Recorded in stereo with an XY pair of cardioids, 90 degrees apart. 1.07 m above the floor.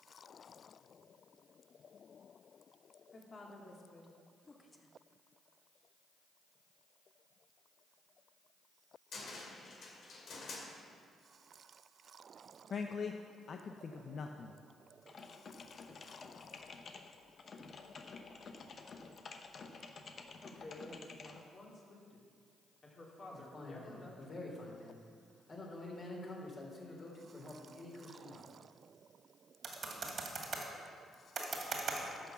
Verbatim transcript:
Her father whispered, "Look at him." Frankly, I could think of nothing. And her father fine never man, a very fine man. I don't know any man in Congress I'd sooner go to for help than any Christian.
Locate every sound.
3.1 s a woman speaking: 45° left, 2.5 m; by 4.9 s 20° left, 1.4 m
9.1 s a cupboard door: 60° left, 2.5 m
12.7 s a man speaking: 55° left, 0.6 m
15.1 s typing on a keyboard: 50° left, 0.9 m
20.4 s a woman speaking: 45° left, 3 m
23.3 s a man speaking: 40° left, 3.5 m
29.6 s typing on a keyboard: 50° right, 2 m